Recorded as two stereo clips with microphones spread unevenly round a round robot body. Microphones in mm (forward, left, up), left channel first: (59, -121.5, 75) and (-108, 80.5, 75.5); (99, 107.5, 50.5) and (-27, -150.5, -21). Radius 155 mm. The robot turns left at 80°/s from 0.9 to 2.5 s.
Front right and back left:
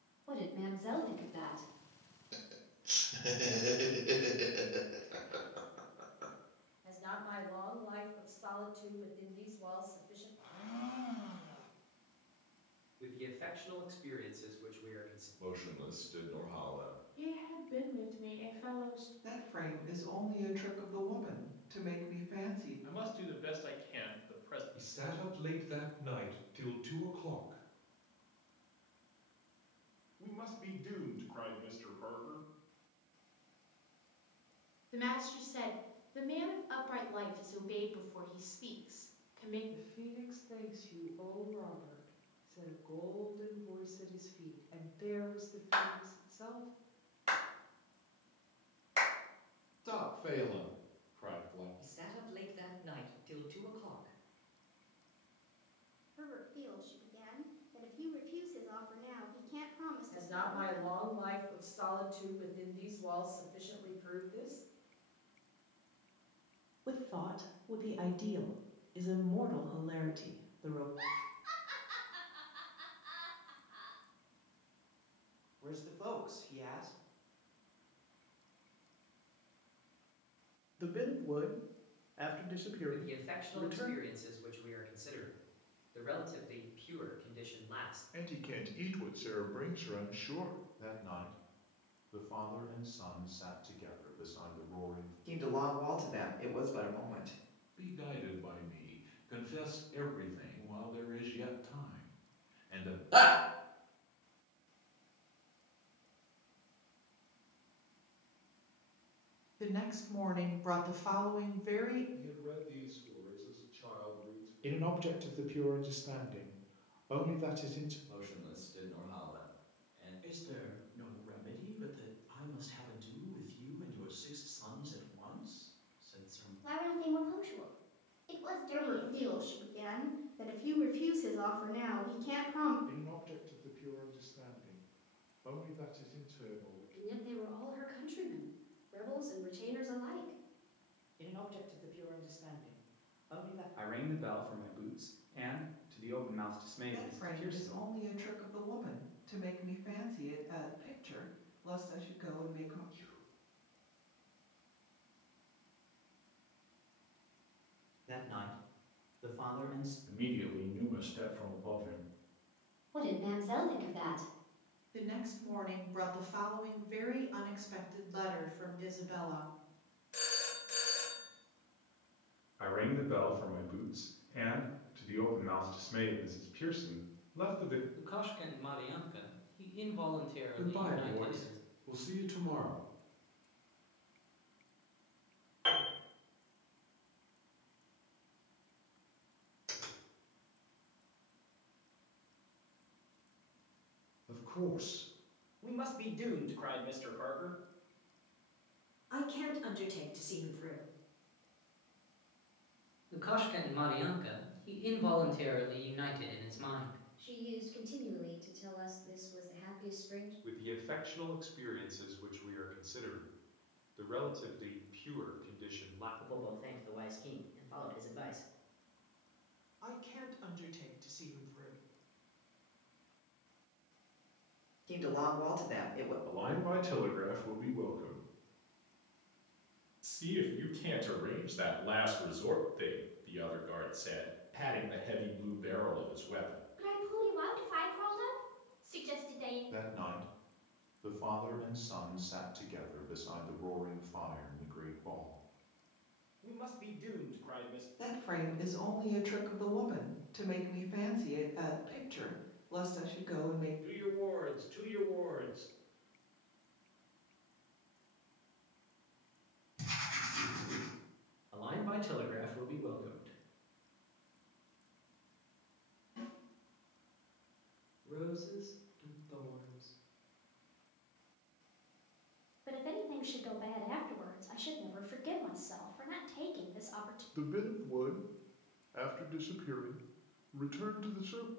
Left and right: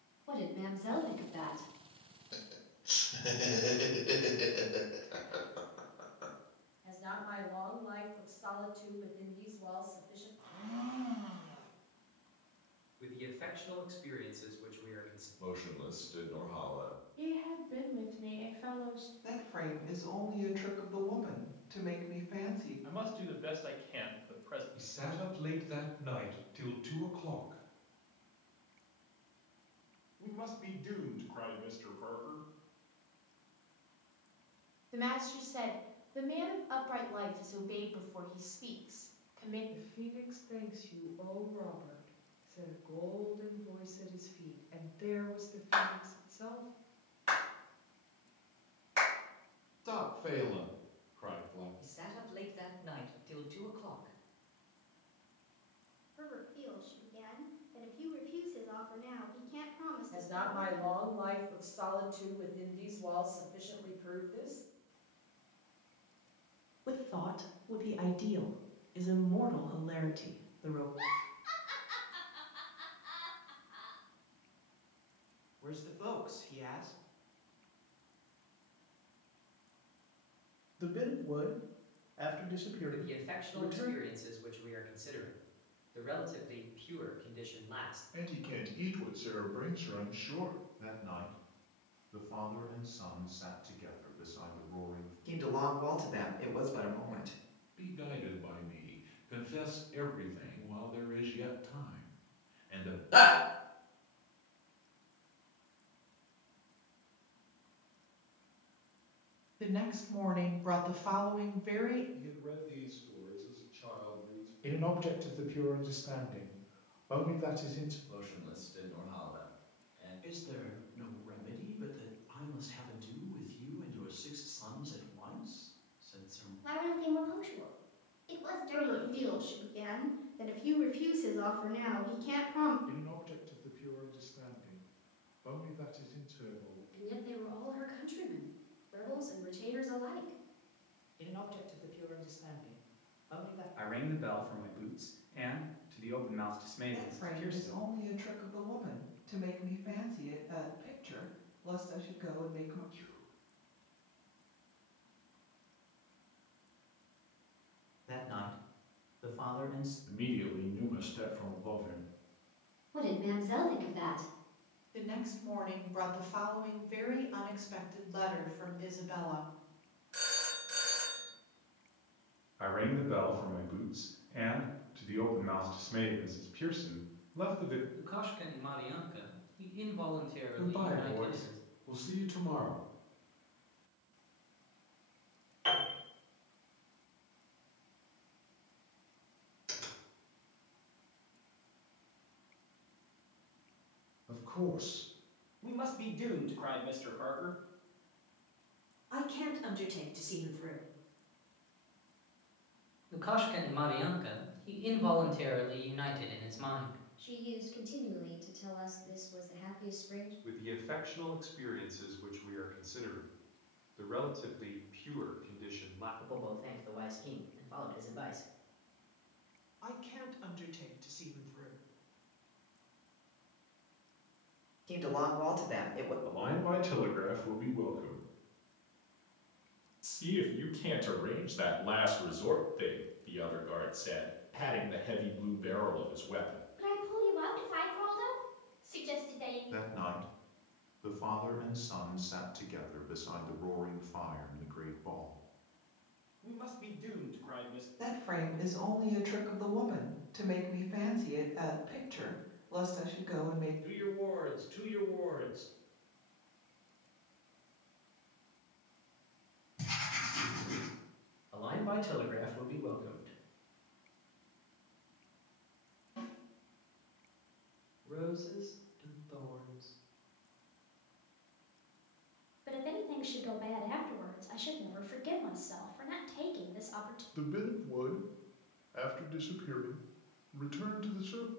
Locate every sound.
0.3 s a woman speaking: 35° left, 1.7 m; by 1.7 s 30° right, 1.7 m
2.3 s laughter: 160° left, 0.9 m; by 6.3 s 145° left, 0.9 m
6.8 s a woman speaking: 170° right, 1.9 m
10.4 s a blender: 75° right, 0.6 m
13.0 s a man speaking: 100° left, 1.2 m
15.4 s a man speaking: 140° left, 1.0 m
17.2 s a woman speaking: 65° right, 1.8 m
19.2 s a woman speaking: 120° left, 1.0 m
22.8 s a man speaking: 55° right, 1.0 m
24.7 s a man speaking: 175° left, 1.6 m
30.2 s a man speaking: 25° left, 1.3 m
34.9 s a woman speaking: 55° right, 1.1 m
39.7 s a woman speaking: 5° left, 1.0 m
45.7 s a clap: 170° right, 1.9 m
49.9 s a man speaking: 15° right, 1.1 m
51.8 s a man speaking: 160° left, 1.2 m
56.2 s a woman speaking: 175° right, 0.8 m
60.1 s a woman speaking: 55° right, 1.7 m
66.9 s a woman speaking: 85° left, 0.9 m
71.0 s a giggle: 115° left, 1.4 m
75.6 s a man speaking: 65° left, 1.1 m
80.8 s a man speaking: 155° right, 1.0 m
82.9 s a man speaking: 95° right, 1.8 m
88.1 s a man speaking: 130° right, 0.9 m
90.8 s a man speaking: 115° right, 1.1 m
95.2 s a woman speaking: 45° left, 1.1 m
97.8 s a man speaking: 5° left, 1.3 m
103.1 s a shout: 120° left, 0.9 m
109.6 s a woman speaking: 105° right, 1.0 m
112.1 s a man speaking: straight behind, 1.7 m
114.6 s a man speaking: 165° left, 0.9 m
118.1 s a man speaking: 135° left, 1.4 m
120.2 s a woman speaking: 160° left, 2 m
126.6 s a woman speaking: 15° left, 1.7 m
128.7 s a woman speaking: 10° left, 1.3 m
132.9 s a man speaking: 50° left, 0.9 m
136.9 s a woman speaking: 50° left, 1.5 m
141.2 s a man speaking: 50° left, 1.2 m
143.8 s a man speaking: 90° left, 0.9 m
146.9 s a woman speaking: 70° right, 1.9 m
152.9 s whispering: 15° left, 1.3 m
158.1 s a man speaking: 90° left, 1.2 m
160.1 s a man speaking: 45° left, 1.7 m
162.9 s a woman speaking: 165° right, 2.0 m
164.9 s a woman speaking: 135° left, 1.4 m
170.1 s a phone ringing: 110° right, 1.0 m
172.6 s a man speaking: 65° right, 1.8 m
177.9 s a man speaking: 105° right, 1.1 m
180.6 s a man speaking: 140° left, 1.0 m
185.7 s a piano: 150° right, 2.0 m
189.7 s a finger snap: 155° right, 2 m
194.3 s a man speaking: 80° right, 1.2 m
195.6 s a man speaking: 155° right, 2.0 m
199.1 s a woman speaking: 70° right, 1.6 m
203.1 s a man speaking: 50° right, 1.4 m
207.2 s a woman speaking: 90° left, 1.3 m
210.4 s a man speaking: 165° right, 1.1 m
216.2 s a man speaking: 80° right, 0.9 m
219.8 s a woman speaking: 175° right, 1.2 m
224.9 s a woman speaking: 45° right, 1.4 m
226.2 s a man speaking: 70° left, 1.4 m
230.0 s a man speaking: 100° left, 1.4 m
236.8 s a woman speaking: 135° left, 1.6 m
239.7 s a man speaking: 75° left, 1.0 m
246.4 s a man speaking: 175° right, 1.7 m
248.0 s a woman speaking: 100° right, 1.5 m
253.8 s a man speaking: 50° left, 1.6 m
259.8 s writing: 160° left, 1.8 m
261.5 s a man speaking: 155° left, 1.1 m
266.2 s a snare drum: 15° right, 1.6 m
268.1 s a woman speaking: 70° right, 1.5 m
272.7 s a woman speaking: 15° left, 1.2 m
277.3 s a man speaking: 165° right, 0.8 m